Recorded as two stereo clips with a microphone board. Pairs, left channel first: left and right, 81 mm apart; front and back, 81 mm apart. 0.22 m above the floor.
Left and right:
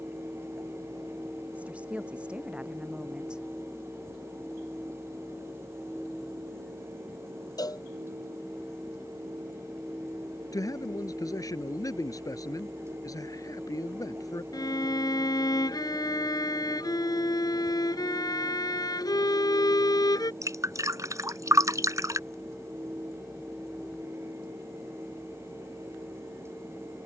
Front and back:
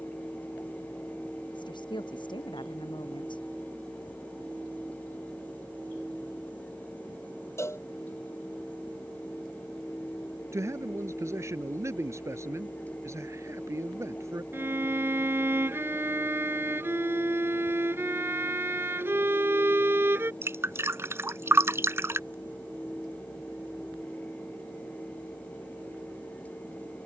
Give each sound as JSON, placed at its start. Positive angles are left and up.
{"t": 1.5, "sound": "a woman speaking", "azimuth_deg": -15}
{"t": 7.6, "sound": "a cowbell", "azimuth_deg": 55}
{"t": 10.5, "sound": "a man speaking", "azimuth_deg": 130}
{"t": 14.5, "sound": "a violin", "azimuth_deg": 120}
{"t": 20.4, "sound": "dripping", "azimuth_deg": -130}